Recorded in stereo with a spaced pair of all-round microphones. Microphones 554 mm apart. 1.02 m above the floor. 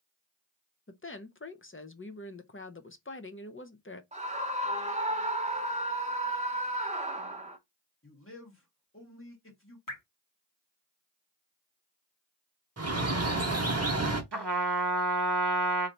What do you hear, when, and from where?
0.9 s a woman speaking: 25° left (ahead or behind), 0.5 m
4.1 s a scream: 15° right (ahead or behind), 0.6 m
8.0 s a man speaking: 20° left (ahead or behind), 1.6 m
9.9 s dripping: 35° left (ahead or behind), 1.2 m
12.8 s a bird: 25° right (ahead or behind), 0.7 m
14.3 s a trumpet: 45° right (ahead or behind), 0.9 m